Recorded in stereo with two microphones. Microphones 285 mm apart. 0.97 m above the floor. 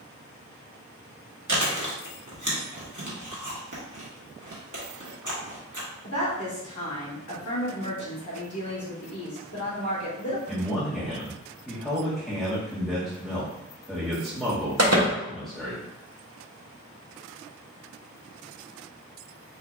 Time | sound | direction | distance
1.5 | chewing | 80° right | 1.2 m
6.0 | a woman speaking | 70° left (ahead or behind) | 2 m
10.5 | a man speaking | centre (ahead or behind) | 1.2 m
14.8 | a door slam | 55° right (ahead or behind) | 0.9 m